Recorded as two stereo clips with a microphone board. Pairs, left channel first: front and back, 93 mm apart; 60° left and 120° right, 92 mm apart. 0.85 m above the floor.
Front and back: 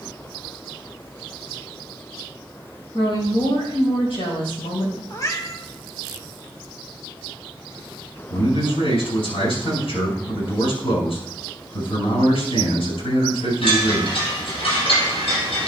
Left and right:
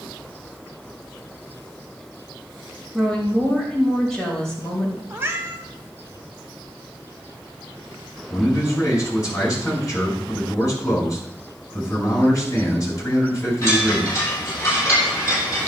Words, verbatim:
Growing more and more jealous moment. When it is raised to its highest temperature with the doors closed, the thermometer stands at three hundred fifty degrees.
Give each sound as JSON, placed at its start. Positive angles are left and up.
{"t": 2.9, "sound": "a woman speaking", "azimuth_deg": -25, "distance_m": 4.5}
{"t": 5.1, "sound": "a cat meowing", "azimuth_deg": -55, "distance_m": 1.1}
{"t": 8.3, "sound": "a man speaking", "azimuth_deg": 5, "distance_m": 5.0}
{"t": 13.6, "sound": "a chime", "azimuth_deg": 0, "distance_m": 5.5}